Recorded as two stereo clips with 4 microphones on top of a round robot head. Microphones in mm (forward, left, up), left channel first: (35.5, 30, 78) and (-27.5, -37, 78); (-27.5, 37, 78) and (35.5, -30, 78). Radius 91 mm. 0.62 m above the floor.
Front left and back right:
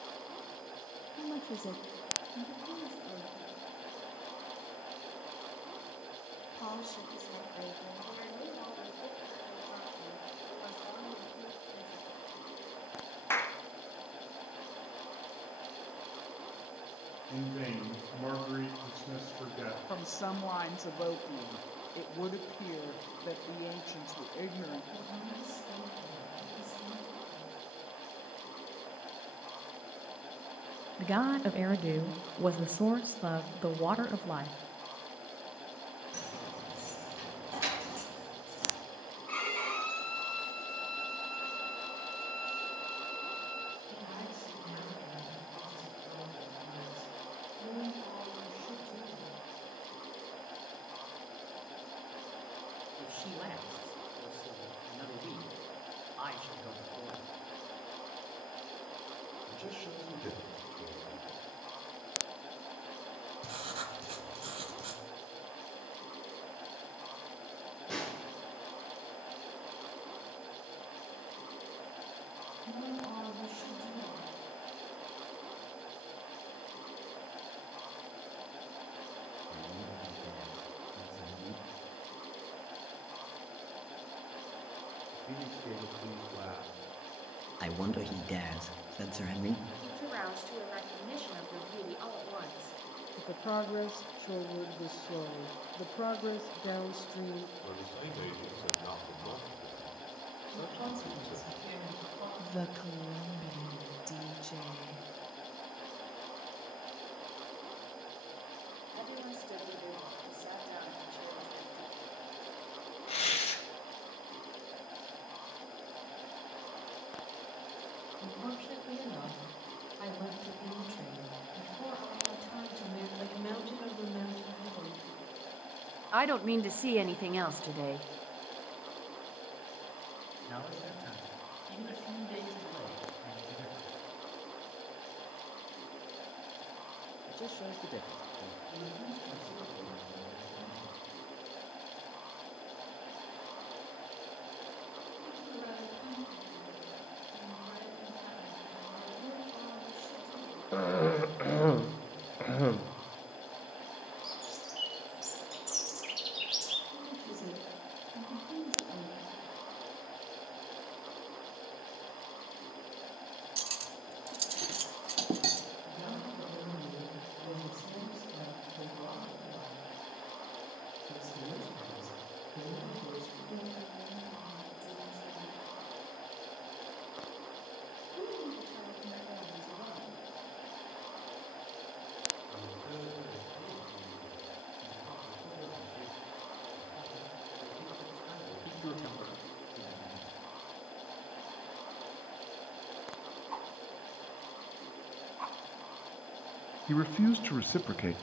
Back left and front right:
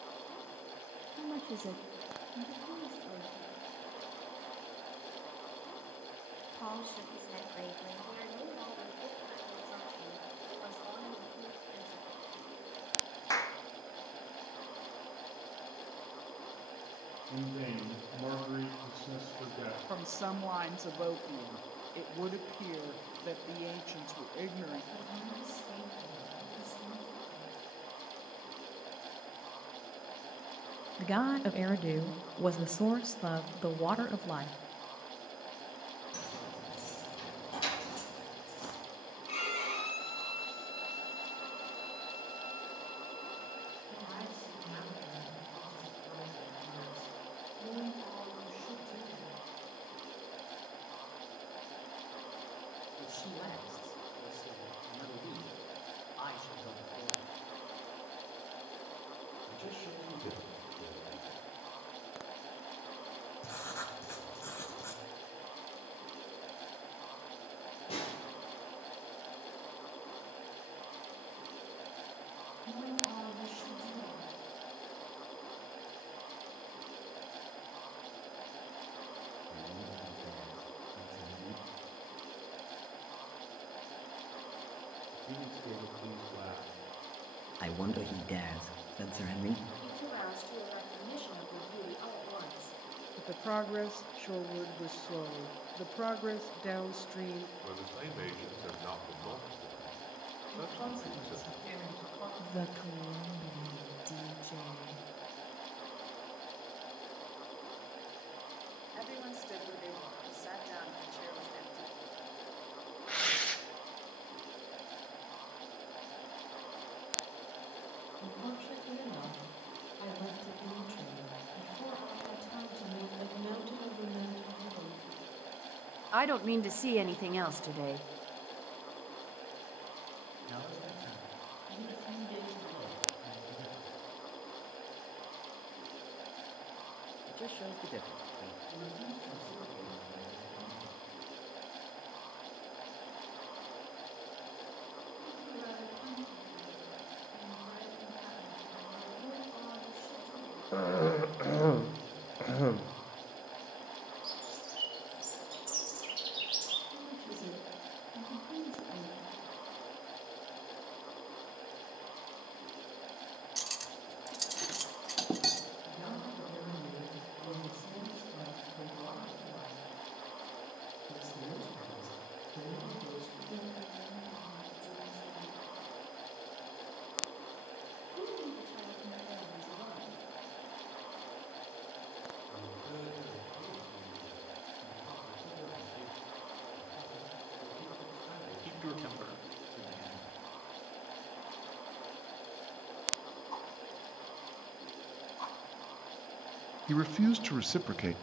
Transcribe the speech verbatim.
How much is it? Can you please wait? Paul shook his head gravely. They are no longer fit for construction. It was only a few years ago. In vain, Marguerite dismissed her debt. From some lines of opium, it would appear that the ancients were ignorant. Your understatement is consequence. The god of Eridu was the source of the water of life. The gods surround him with his perfect words. Knowing all, you should do that. If she lasts, for say, another week, I shall go before her. It just shows the difference between the people. Knowing all, you should do that. I wonder who gasped. Prince Henry? The Phoenix gave a pleased laugh. I wonder he dares, said Sir Henry. Each aroused to a recognition of her beauty all at once. But the progress shoreward was slow. The progress downstream, where the same agents have not been multiplying. In consequence, appearing to call the Colombian D J. Everyone stood where they were or sat down if a chair was empty. Unfortunately enough, I left it in the train before I had time to make that mountain of lament vote. I don't mean to see anything else today. Now is their turn. Even a few days delay can make a difference. It just shows the difference between... You refuse to reciprocate our wonderful friend. Would you rather come to the emperor in bread and fatness of the heart, knowing all, you should do that? How much is it? Can you please wait? The god of Eridu was the source of the water of life. This year's past, filled with this. What a wonderful synchronicity. Do leave the child to her ailments alone. I will purge her of cruelty and keep the top of the cover of the ship. In time, she'll reach her standard. Keep your temper, Sir Duquesne. He refused to reciprocate.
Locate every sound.
1.2 s a woman speaking: 30° left, 0.7 m; by 3.5 s 20° right, 2 m
6.5 s a woman speaking: 65° left, 1.1 m
8.1 s a woman speaking: 10° left, 1.9 m
13.3 s a clap: 100° left, 0.9 m
17.3 s a man speaking: 60° right, 2.5 m
19.9 s a woman speaking: 5° left, 0.9 m
24.9 s a woman speaking: 145° right, 7.5 m
31.0 s a woman speaking: 165° right, 0.7 m
36.1 s keys jangling: 170° left, 9 m
39.3 s a violin: 120° left, 1.8 m
43.9 s a woman speaking: 160° right, 8.5 m
47.6 s a woman speaking: 140° right, 3 m
53.0 s a man speaking: 155° left, 1.7 m
59.5 s a man speaking: 145° left, 3 m
63.4 s writing: 160° right, 1.0 m
67.9 s a snare drum: 130° left, 2.5 m
72.7 s a woman speaking: 140° right, 7 m
79.5 s a man speaking: 95° right, 1.4 m
85.1 s a man speaking: 75° right, 2 m
87.6 s a man speaking: 115° left, 1.0 m
89.8 s a woman speaking: 150° left, 1.5 m
93.2 s a woman speaking: 55° left, 0.7 m
97.6 s a man speaking: 25° left, 1.7 m
100.5 s a woman speaking: 150° right, 4 m
102.4 s a woman speaking: 115° left, 1.0 m
109.0 s a woman speaking: 135° right, 1.8 m
113.1 s tearing paper: 55° left, 1.5 m
118.2 s a woman speaking: 150° left, 3.5 m
123.2 s a woman speaking: 35° right, 3.5 m
126.1 s a woman speaking: 85° right, 0.5 m
130.5 s a man speaking: 45° right, 5 m
137.3 s a man speaking: 65° left, 0.8 m
138.7 s a man speaking: 155° right, 9.5 m
145.2 s a woman speaking: 110° right, 7.5 m
149.2 s a woman speaking: 165° right, 6 m
150.7 s a cough: 105° left, 0.6 m
154.2 s a bird: 50° right, 2 m
156.9 s a woman speaking: 115° right, 6 m
163.6 s cutlery clinking: 135° right, 0.9 m
165.8 s a woman speaking: 155° right, 8.5 m
171.1 s a man speaking: 170° left, 5.5 m
173.4 s a woman speaking: 150° right, 8 m
178.1 s a woman speaking: 95° right, 3 m
182.5 s a man speaking: 170° left, 8.5 m
188.7 s a man speaking: 25° left, 1.8 m
193.5 s a whoosh: 155° left, 1.3 m
196.9 s a man speaking: 30° left, 0.5 m